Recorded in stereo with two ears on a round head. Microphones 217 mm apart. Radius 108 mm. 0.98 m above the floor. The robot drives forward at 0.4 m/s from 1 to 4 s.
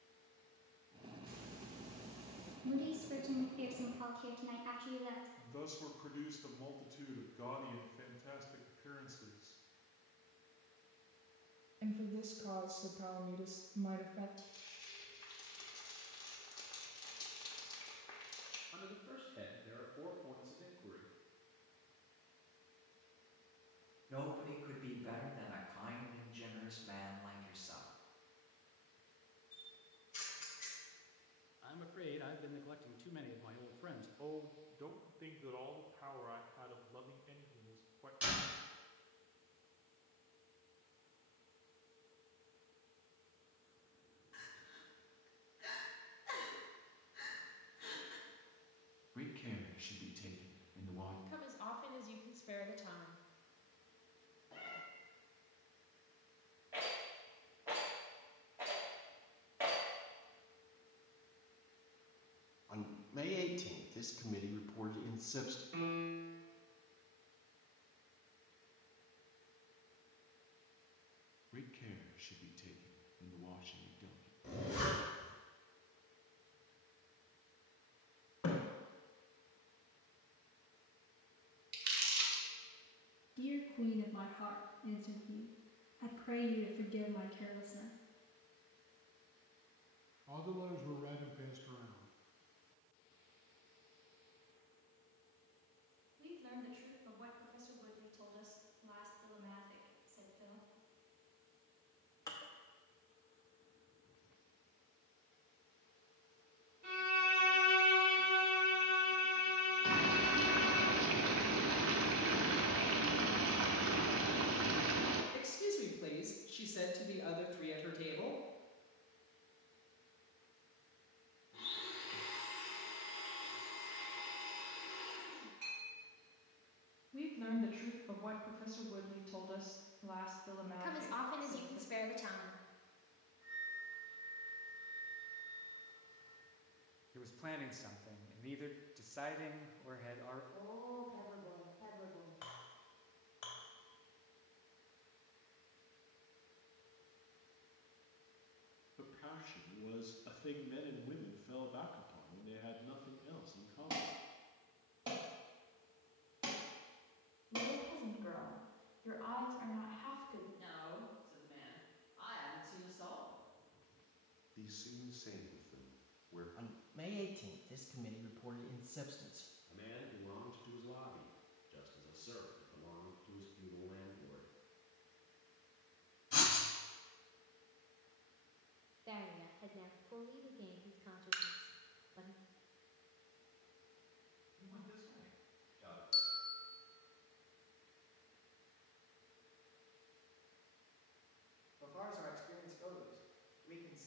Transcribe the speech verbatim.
Moody's written Ibsen called here tonight after you left. And thus were produced a multitude of gaudy and fantastic appearances. And for this cause, said Palamedes, might affect. Under the first head, there are four points of inquiry. Nobody could be better than a kind and generous man like yourself. I'm afraid I've been neglecting too many of my old friends. Oh, don't think that all the power I had of loving anything was quite... Great care should be taken in the water. Come as often as you can spare the time. On May eighteenth, this committee reported in substance. Great care should be taken in the washing of delegates. Dear Queen of my heart, answered he, I pray you to forgive my carelessness. All the letters were read and passed around. We've learned the truth of what Professor Woodley told us last Philomathic, said Phil. Excuse me, please, she said to the other three at her table. We've learned the truth of what Professor Woodley told us last Philomathic. Come as often as you can spare the time. He was planning something, and either deciding or had already... Oh, Pepperboy, Pepperboy. But passion was a thing men and women fell back upon when they had nothing else in common. Little peasant girl, your eyes are not half good. No, said the man. I haven't seen a soul. Be soon saved with them. Where on May eighteenth, this committee reported in substance. A man belonged to his lobby, just as a servant belonged to his feudal landlord. Varia had now fully regained his consciousness, but he... You went this way. Got it. So far as our experience goes, we can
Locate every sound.
1.2 s a hiss: 40° right (ahead or behind), 0.7 m; by 2.5 s 25° right (ahead or behind), 1.0 m
2.6 s a woman speaking: 50° right (ahead or behind), 0.5 m; by 5.3 s 25° right (ahead or behind), 1.0 m
5.4 s a man speaking: 10° left (ahead or behind), 0.8 m
11.8 s a woman speaking: 30° right (ahead or behind), 0.5 m
14.4 s frying: 15° left (ahead or behind), 0.9 m
18.7 s a man speaking: 10° right (ahead or behind), 0.9 m
24.1 s a man speaking: 5° right (ahead or behind), 2.5 m
29.5 s a camera shutter: 30° left (ahead or behind), 1.3 m
31.6 s a man speaking: 55° left (ahead or behind), 0.6 m
34.2 s a man speaking: 10° right (ahead or behind), 0.6 m
38.2 s a door slam: 5° right (ahead or behind), 3 m
44.3 s crying: 40° left (ahead or behind), 1.1 m
49.1 s a man speaking: 5° left (ahead or behind), 1.2 m
51.3 s a woman speaking: 25° left (ahead or behind), 0.7 m
54.5 s a cat meowing: 20° left (ahead or behind), 0.6 m
56.7 s a rattle: 10° right (ahead or behind), 1.6 m
62.7 s a man speaking: 15° left (ahead or behind), 0.7 m
65.7 s a piano: 45° right (ahead or behind), 1.0 m
71.5 s a man speaking: 30° left (ahead or behind), 0.6 m
74.4 s a zipper: 30° left (ahead or behind), 3 m
78.4 s a splash: 65° left (ahead or behind), 1.3 m
81.7 s crumpling: 40° right (ahead or behind), 1.1 m
83.4 s a woman speaking: 40° left (ahead or behind), 1.1 m
90.3 s a man speaking: 15° right (ahead or behind), 0.8 m
96.2 s a woman speaking: 45° right (ahead or behind), 1.9 m
102.3 s dishes clattering: 15° left (ahead or behind), 0.9 m
106.8 s a violin: 40° right (ahead or behind), 3 m
109.8 s boiling: 60° right (ahead or behind), 0.7 m
115.3 s a woman speaking: 55° left (ahead or behind), 1.4 m
121.5 s a blender: 50° left (ahead or behind), 0.9 m
125.6 s a clink: 35° right (ahead or behind), 3 m
127.1 s a woman speaking: 5° left (ahead or behind), 0.9 m
130.8 s a woman speaking: 40° left (ahead or behind), 1.2 m
133.4 s a flute: 50° right (ahead or behind), 2.5 m
137.1 s a man speaking: centre (ahead or behind), 0.6 m
140.5 s a woman speaking: 20° left (ahead or behind), 2 m
142.4 s a clink: 50° left (ahead or behind), 1.9 m
149.0 s a man speaking: 50° left (ahead or behind), 1.0 m
153.9 s an alarm: 20° right (ahead or behind), 1.8 m
157.5 s a woman speaking: 65° left (ahead or behind), 1.5 m
160.5 s a man speaking: 25° left (ahead or behind), 1.7 m
164.6 s a man speaking: 55° left (ahead or behind), 0.9 m
166.6 s a man speaking: 5° left (ahead or behind), 0.5 m
169.7 s a man speaking: 50° left (ahead or behind), 1.3 m
176.3 s writing: 65° left (ahead or behind), 1.4 m
179.1 s a woman speaking: 15° right (ahead or behind), 0.6 m
181.3 s dripping: 60° right (ahead or behind), 0.6 m
184.6 s a man speaking: 5° left (ahead or behind), 2.5 m
186.1 s a bell: 40° left (ahead or behind), 0.9 m
191.8 s a man speaking: 40° left (ahead or behind), 2 m